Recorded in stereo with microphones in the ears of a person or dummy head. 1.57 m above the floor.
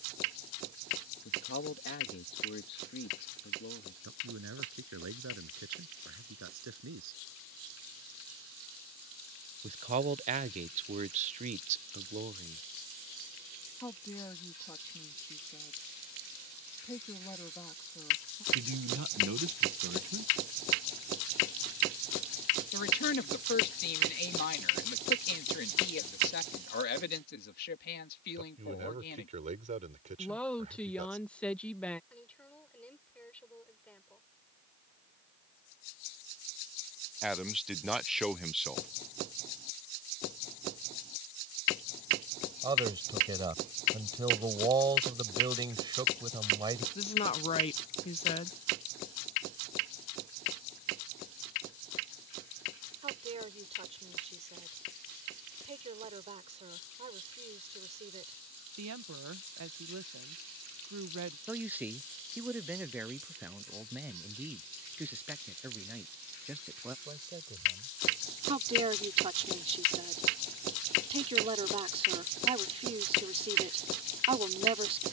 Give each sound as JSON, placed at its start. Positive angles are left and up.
{"t": 1.2, "sound": "a man speaking", "side_deg": 60}
{"t": 4.0, "sound": "a man speaking", "side_deg": -80}
{"t": 9.6, "sound": "a man speaking", "side_deg": -40}
{"t": 13.8, "sound": "a woman speaking", "side_deg": 20}
{"t": 18.5, "sound": "a man speaking", "side_deg": -75}
{"t": 22.7, "sound": "a woman speaking", "side_deg": 55}
{"t": 28.4, "sound": "a man speaking", "side_deg": -35}
{"t": 30.2, "sound": "a woman speaking", "side_deg": 5}
{"t": 32.1, "sound": "a woman speaking", "side_deg": 5}
{"t": 37.2, "sound": "a man speaking", "side_deg": 0}
{"t": 42.6, "sound": "a man speaking", "side_deg": -20}
{"t": 47.0, "sound": "a woman speaking", "side_deg": 35}
{"t": 53.0, "sound": "a woman speaking", "side_deg": -35}
{"t": 58.8, "sound": "a woman speaking", "side_deg": -80}
{"t": 61.5, "sound": "a man speaking", "side_deg": -10}
{"t": 67.0, "sound": "a man speaking", "side_deg": -20}
{"t": 68.5, "sound": "a woman speaking", "side_deg": -30}